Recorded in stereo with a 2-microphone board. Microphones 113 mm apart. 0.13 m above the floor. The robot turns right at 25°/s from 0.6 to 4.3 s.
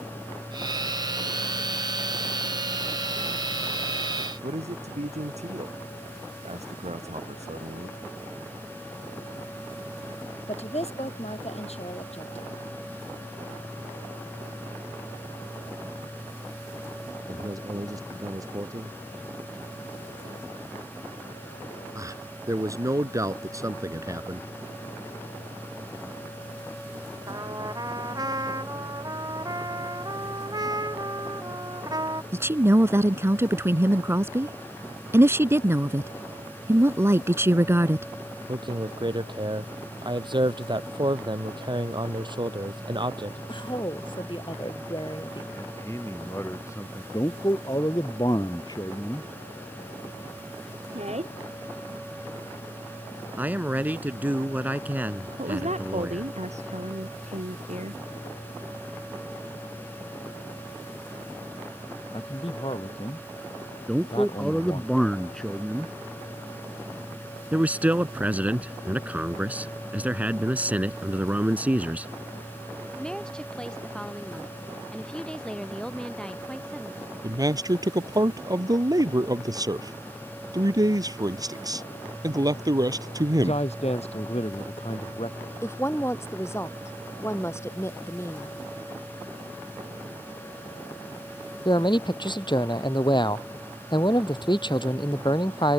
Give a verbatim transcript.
What is it to be genteel? Asked the grasshopper suddenly. But to this both Martha and Cheryl objected. Because only just begun his courting? There was no doubt that something had happened. Did she know of that encounter between him and Crosby? And if she did know of it, in what light did she regard it? Looking with greater care, I observed that four of them were carrying on their shoulders an object. Oh, said the other, growling. Amy muttered something. Don't go out of the barn, Sheldon. Okay. I am ready to do what I can. What was that holding? Asked Helen with pain fear. I can be harlequin. Don't go out of the barn, children. There was still a president and a Congress, as there had been a Senate under the Roman Caesars. The marriage took place the following month, and a few days later the old man died quite suddenly. The master took a part of the labor of the serf, three days for instance, and left the rest to him. His eyes danced and glittered with a kind of weapon. If one wants the result, one must admit the meaning. There are many pictures of Jonah and the whale, and one of the three children in the burning fire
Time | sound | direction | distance
4.4 | a man speaking | 75° right (ahead or behind) | ?
10.5 | a woman speaking | 70° left (ahead or behind) | ?
17.3 | a man speaking | 30° right (ahead or behind) | ?
21.9 | a man speaking | 30° right (ahead or behind) | ?
27.3 | a trumpet | 35° right (ahead or behind) | ?
32.3 | a woman speaking | 25° right (ahead or behind) | ?
38.5 | a man speaking | 45° right (ahead or behind) | ?
43.5 | a woman speaking | 45° left (ahead or behind) | ?
45.5 | a man speaking | 25° left (ahead or behind) | ?
47.1 | a man speaking | 40° left (ahead or behind) | ?
50.9 | a woman speaking | 70° right (ahead or behind) | ?
53.4 | a man speaking | 15° right (ahead or behind) | ?
55.4 | a woman speaking | 85° right | ?
62.1 | a man speaking | 60° left (ahead or behind) | ?
63.9 | a man speaking | 5° left (ahead or behind) | ?
67.5 | a man speaking | 15° right (ahead or behind) | ?
73.0 | a woman speaking | 5° left (ahead or behind) | ?
77.2 | a man speaking | 35° right (ahead or behind) | ?
83.4 | a man speaking | 70° left (ahead or behind) | ?
85.6 | a woman speaking | 25° left (ahead or behind) | ?
91.7 | a man speaking | 45° left (ahead or behind) | ?